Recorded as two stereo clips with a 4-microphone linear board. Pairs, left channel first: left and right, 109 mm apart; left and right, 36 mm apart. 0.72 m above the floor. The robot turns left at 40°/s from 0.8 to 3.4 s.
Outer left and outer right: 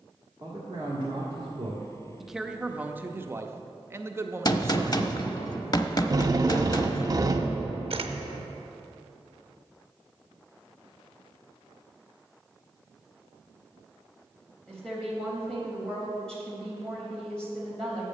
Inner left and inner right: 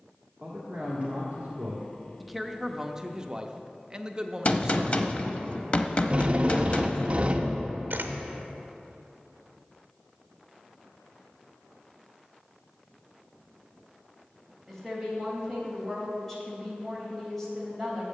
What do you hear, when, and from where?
0.4 s a man speaking: 45° right, 1.7 m; by 1.9 s 85° right, 1.7 m
2.2 s a man speaking: straight ahead, 0.6 m; by 5.4 s 50° right, 0.6 m
4.5 s a gunshot: 40° left (ahead or behind), 0.6 m
6.1 s a drill: 35° right (ahead or behind), 0.6 m
7.9 s a camera shutter: 65° right (ahead or behind), 0.6 m
14.7 s a woman speaking: 5° left (ahead or behind), 3.5 m